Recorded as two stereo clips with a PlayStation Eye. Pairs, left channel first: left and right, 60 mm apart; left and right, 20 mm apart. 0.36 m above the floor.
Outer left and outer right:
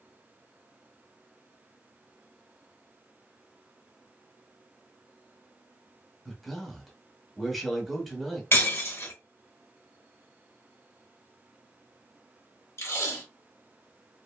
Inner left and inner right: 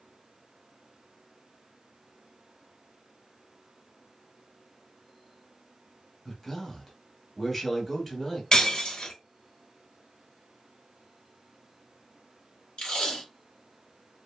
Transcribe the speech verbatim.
Good God, where shall I go tonight?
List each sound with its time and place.
6.2 s a man speaking: centre (ahead or behind), 0.8 m
8.5 s breaking glass: 45° left (ahead or behind), 0.9 m
12.8 s tape being pulled: 55° left (ahead or behind), 1.3 m